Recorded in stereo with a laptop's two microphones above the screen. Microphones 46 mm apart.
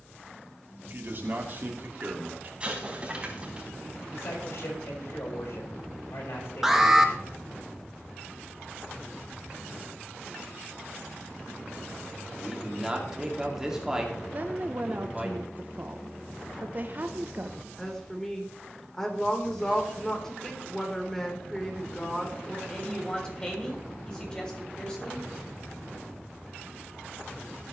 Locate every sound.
0.9 s a man speaking: 45° right (ahead or behind), 2.0 m
2.6 s an explosion: 25° right (ahead or behind), 4 m
4.1 s a man speaking: 70° left (ahead or behind), 4 m
6.6 s an alarm: 5° right (ahead or behind), 1.9 m
12.2 s a man speaking: 15° right (ahead or behind), 2 m
14.3 s a woman speaking: 40° right (ahead or behind), 0.7 m
17.8 s a woman speaking: 10° left (ahead or behind), 3.5 m
22.7 s a man speaking: 20° left (ahead or behind), 7 m